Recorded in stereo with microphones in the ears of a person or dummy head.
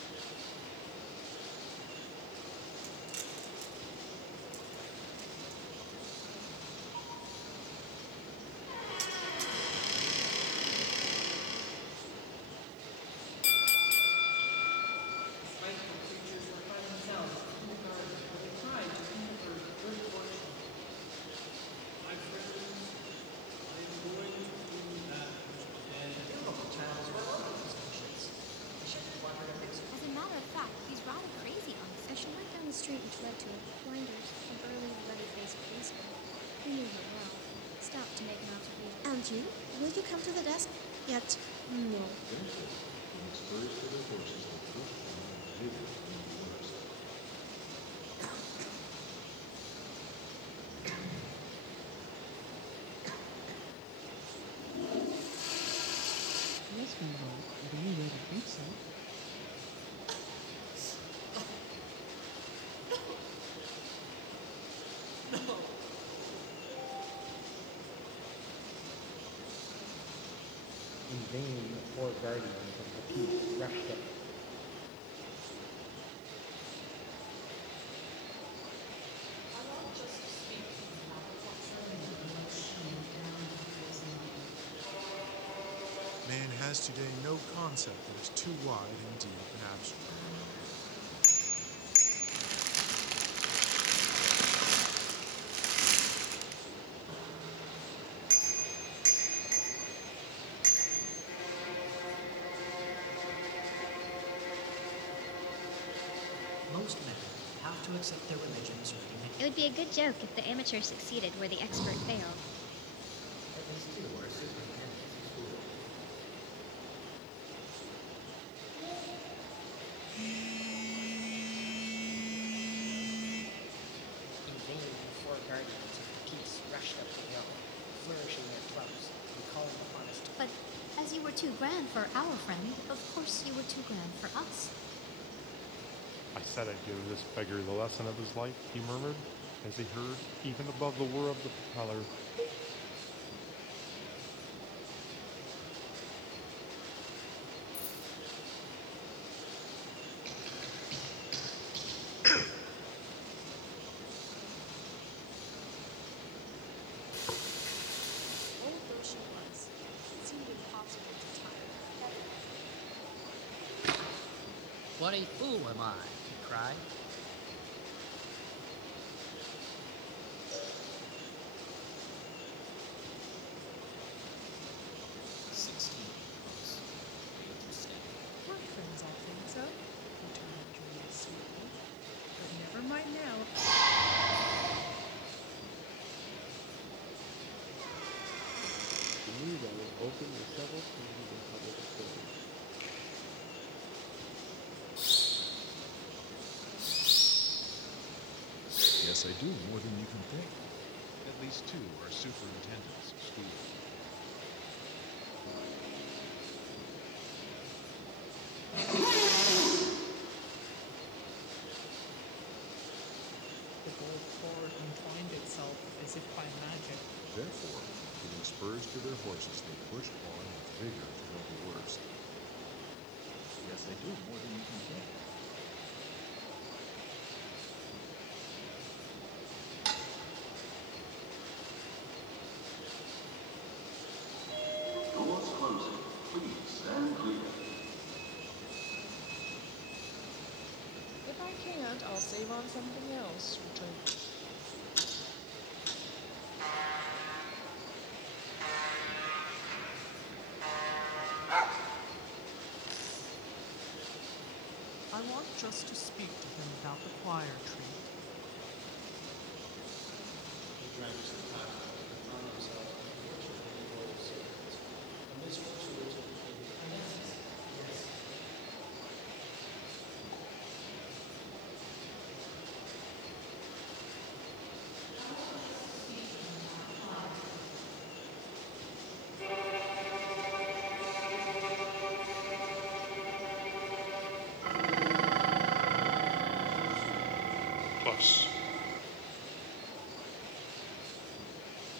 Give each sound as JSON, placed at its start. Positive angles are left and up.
{"t": 2.8, "sound": "a crack", "side_deg": -50, "distance_m": 5.0}
{"t": 8.7, "sound": "a squeak", "side_deg": 40, "distance_m": 5.5}
{"t": 13.4, "sound": "a bell", "side_deg": 35, "distance_m": 0.5}
{"t": 15.4, "sound": "a woman speaking", "side_deg": 40, "distance_m": 4.5}
{"t": 22.0, "sound": "a man speaking", "side_deg": -55, "distance_m": 5.5}
{"t": 26.1, "sound": "a man speaking", "side_deg": -50, "distance_m": 5.5}
{"t": 29.9, "sound": "a woman speaking", "side_deg": 90, "distance_m": 0.9}
{"t": 32.1, "sound": "a woman speaking", "side_deg": -50, "distance_m": 0.9}
{"t": 39.0, "sound": "a woman speaking", "side_deg": -60, "distance_m": 0.8}
{"t": 42.2, "sound": "a man speaking", "side_deg": 60, "distance_m": 2.5}
{"t": 48.2, "sound": "a cough", "side_deg": -80, "distance_m": 2.0}
{"t": 54.6, "sound": "a toilet flushing", "side_deg": 65, "distance_m": 0.7}
{"t": 56.7, "sound": "a woman speaking", "side_deg": -60, "distance_m": 0.7}
{"t": 60.1, "sound": "crying", "side_deg": -70, "distance_m": 1.6}
{"t": 66.7, "sound": "a ringtone", "side_deg": 45, "distance_m": 5.5}
{"t": 71.1, "sound": "a man speaking", "side_deg": 15, "distance_m": 1.2}
{"t": 73.1, "sound": "a shout", "side_deg": 85, "distance_m": 5.0}
{"t": 79.5, "sound": "a woman speaking", "side_deg": -25, "distance_m": 5.0}
{"t": 81.6, "sound": "a woman speaking", "side_deg": 70, "distance_m": 7.0}
{"t": 84.8, "sound": "a violin", "side_deg": 20, "distance_m": 3.5}
{"t": 86.2, "sound": "a man speaking", "side_deg": -75, "distance_m": 0.5}
{"t": 90.1, "sound": "a bicycle bell", "side_deg": 75, "distance_m": 4.5}
{"t": 92.3, "sound": "crumpling", "side_deg": -50, "distance_m": 1.3}
{"t": 97.1, "sound": "a bicycle bell", "side_deg": -25, "distance_m": 4.0}
{"t": 101.3, "sound": "a violin", "side_deg": 75, "distance_m": 4.5}
{"t": 106.7, "sound": "a man speaking", "side_deg": -85, "distance_m": 2.0}
{"t": 109.4, "sound": "a woman speaking", "side_deg": 50, "distance_m": 0.5}
{"t": 111.5, "sound": "breathing", "side_deg": -25, "distance_m": 2.0}
{"t": 113.5, "sound": "a man speaking", "side_deg": 20, "distance_m": 4.5}
{"t": 118.7, "sound": "a child speaking", "side_deg": -15, "distance_m": 2.5}
{"t": 120.1, "sound": "a phone buzzing", "side_deg": 65, "distance_m": 9.0}
{"t": 124.5, "sound": "a man speaking", "side_deg": 60, "distance_m": 1.4}
{"t": 130.4, "sound": "a woman speaking", "side_deg": 65, "distance_m": 1.1}
{"t": 136.3, "sound": "a man speaking", "side_deg": 10, "distance_m": 0.6}
{"t": 142.4, "sound": "a cowbell", "side_deg": -5, "distance_m": 0.6}
{"t": 147.7, "sound": "a dropped coin", "side_deg": 10, "distance_m": 1.1}
{"t": 150.2, "sound": "typing on a keyboard", "side_deg": -10, "distance_m": 9.0}
{"t": 152.2, "sound": "a cough", "side_deg": 15, "distance_m": 0.8}
{"t": 157.1, "sound": "frying", "side_deg": 15, "distance_m": 1.4}
{"t": 158.6, "sound": "a woman speaking", "side_deg": -70, "distance_m": 1.2}
{"t": 162.0, "sound": "a drawer", "side_deg": -45, "distance_m": 1.3}
{"t": 165.0, "sound": "a man speaking", "side_deg": -75, "distance_m": 0.8}
{"t": 170.5, "sound": "a cowbell", "side_deg": 15, "distance_m": 4.5}
{"t": 175.5, "sound": "a man speaking", "side_deg": 80, "distance_m": 1.9}
{"t": 178.5, "sound": "a woman speaking", "side_deg": 55, "distance_m": 0.9}
{"t": 183.6, "sound": "a shout", "side_deg": -15, "distance_m": 3.5}
{"t": 187.8, "sound": "a squeak", "side_deg": -60, "distance_m": 3.0}
{"t": 189.3, "sound": "a man speaking", "side_deg": -25, "distance_m": 0.9}
{"t": 192.8, "sound": "a finger snap", "side_deg": 35, "distance_m": 5.5}
{"t": 195.0, "sound": "a siren", "side_deg": 60, "distance_m": 7.5}
{"t": 199.0, "sound": "a man speaking", "side_deg": 55, "distance_m": 0.6}
{"t": 201.2, "sound": "a man speaking", "side_deg": 60, "distance_m": 0.7}
{"t": 205.4, "sound": "a guitar", "side_deg": 60, "distance_m": 2.0}
{"t": 208.7, "sound": "a scream", "side_deg": 10, "distance_m": 1.7}
{"t": 213.8, "sound": "a woman speaking", "side_deg": 50, "distance_m": 0.9}
{"t": 217.3, "sound": "a man speaking", "side_deg": -15, "distance_m": 0.8}
{"t": 223.6, "sound": "a man speaking", "side_deg": 10, "distance_m": 1.2}
{"t": 229.8, "sound": "dishes clattering", "side_deg": -55, "distance_m": 1.9}
{"t": 234.3, "sound": "a sliding door", "side_deg": -50, "distance_m": 2.5}
{"t": 241.3, "sound": "a woman speaking", "side_deg": 25, "distance_m": 1.0}
{"t": 244.1, "sound": "ticking", "side_deg": 10, "distance_m": 1.9}
{"t": 246.6, "sound": "a buzzer", "side_deg": -45, "distance_m": 6.0}
{"t": 251.5, "sound": "a dog barking", "side_deg": -10, "distance_m": 2.5}
{"t": 252.9, "sound": "a dropped coin", "side_deg": 15, "distance_m": 0.9}
{"t": 255.1, "sound": "a woman speaking", "side_deg": 70, "distance_m": 0.7}
{"t": 260.8, "sound": "a man speaking", "side_deg": -30, "distance_m": 7.5}
{"t": 266.8, "sound": "a man speaking", "side_deg": 45, "distance_m": 9.0}
{"t": 270.3, "sound": "a pop", "side_deg": 80, "distance_m": 4.0}
{"t": 275.2, "sound": "a woman speaking", "side_deg": 60, "distance_m": 9.5}
{"t": 279.4, "sound": "a violin", "side_deg": 10, "distance_m": 3.0}
{"t": 284.6, "sound": "dishes clattering", "side_deg": -30, "distance_m": 0.5}
{"t": 288.0, "sound": "a man speaking", "side_deg": 15, "distance_m": 0.5}